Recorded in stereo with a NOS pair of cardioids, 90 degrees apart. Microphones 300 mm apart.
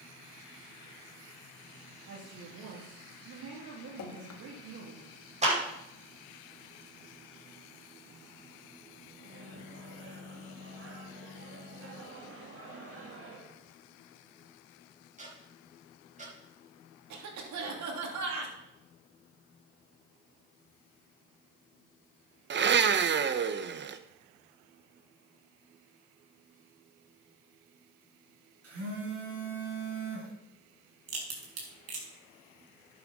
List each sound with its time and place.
2.1 s a woman speaking: 70° right, 2.5 m
4.0 s dripping: 65° left, 1.9 m
5.4 s a clap: 20° right, 6 m
9.2 s a microwave: 45° right, 2.5 m
15.2 s ticking: 25° right, 5.5 m
17.1 s a cough: 65° right, 3 m
22.5 s a blender: 40° right, 0.8 m
28.6 s a phone buzzing: 55° right, 5.5 m
31.1 s a crack: 55° right, 4.5 m